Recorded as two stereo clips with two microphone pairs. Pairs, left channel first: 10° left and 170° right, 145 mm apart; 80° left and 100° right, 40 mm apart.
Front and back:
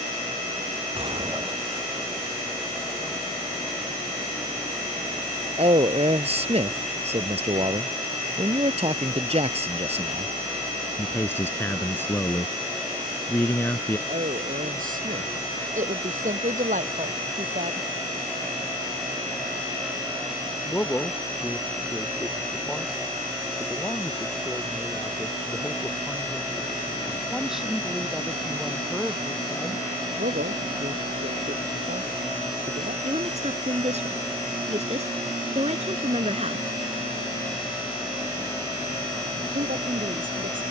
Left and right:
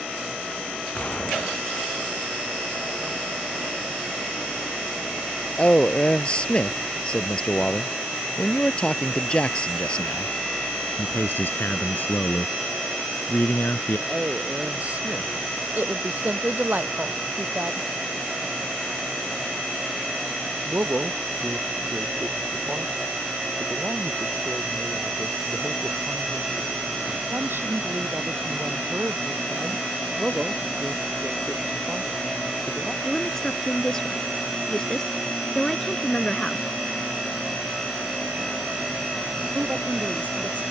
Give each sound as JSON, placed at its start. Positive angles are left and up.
{"t": 0.9, "sound": "a gunshot", "azimuth_deg": 135}
{"t": 5.6, "sound": "a man speaking", "azimuth_deg": 140}
{"t": 11.0, "sound": "a man speaking", "azimuth_deg": 85}
{"t": 14.1, "sound": "a man speaking", "azimuth_deg": -150}
{"t": 15.8, "sound": "a woman speaking", "azimuth_deg": -140}
{"t": 20.6, "sound": "a man speaking", "azimuth_deg": -75}
{"t": 27.3, "sound": "a woman speaking", "azimuth_deg": -85}
{"t": 30.1, "sound": "a man speaking", "azimuth_deg": -170}
{"t": 33.0, "sound": "a woman speaking", "azimuth_deg": 150}
{"t": 39.5, "sound": "a woman speaking", "azimuth_deg": -145}